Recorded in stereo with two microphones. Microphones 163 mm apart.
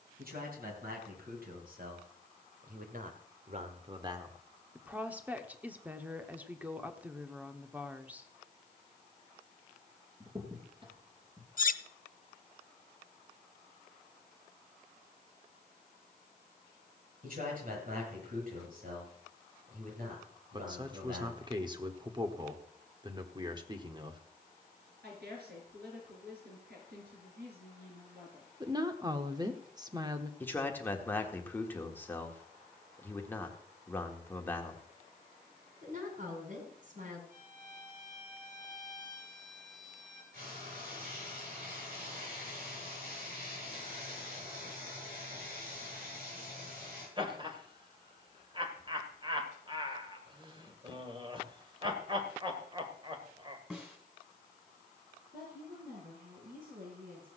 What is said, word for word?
He tried to mathematically prove to himself that he would not run from a battle. The prospect is better as we go up the river on the bars. He tried to mathematically prove to himself that he would not. But such was not the case with Popopo, the Nook we are speaking of. I dare say political wisdom crept into the reasoning of Robert. But not all of it, smiled. He tried to mathematically prove to himself that he would not run from a battle. But not all of it, smiled.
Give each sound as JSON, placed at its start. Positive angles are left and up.
{"t": 0.2, "sound": "a man speaking", "side_deg": -70, "distance_m": 4.0}
{"t": 4.8, "sound": "a woman speaking", "side_deg": -10, "distance_m": 1.0}
{"t": 10.2, "sound": "a crack", "side_deg": -35, "distance_m": 3.0}
{"t": 11.6, "sound": "cutlery clinking", "side_deg": 60, "distance_m": 0.6}
{"t": 17.2, "sound": "a man speaking", "side_deg": -60, "distance_m": 8.0}
{"t": 20.5, "sound": "a man speaking", "side_deg": -30, "distance_m": 1.2}
{"t": 25.0, "sound": "a woman speaking", "side_deg": -80, "distance_m": 6.0}
{"t": 28.6, "sound": "a woman speaking", "side_deg": -25, "distance_m": 0.9}
{"t": 30.4, "sound": "a man speaking", "side_deg": 10, "distance_m": 1.4}
{"t": 35.8, "sound": "a woman speaking", "side_deg": -55, "distance_m": 4.5}
{"t": 37.3, "sound": "a violin", "side_deg": -65, "distance_m": 4.5}
{"t": 40.3, "sound": "frying", "side_deg": -65, "distance_m": 9.5}
{"t": 47.2, "sound": "laughter", "side_deg": -30, "distance_m": 2.0}
{"t": 53.7, "sound": "a snare drum", "side_deg": -5, "distance_m": 3.5}
{"t": 55.3, "sound": "a woman speaking", "side_deg": -75, "distance_m": 5.5}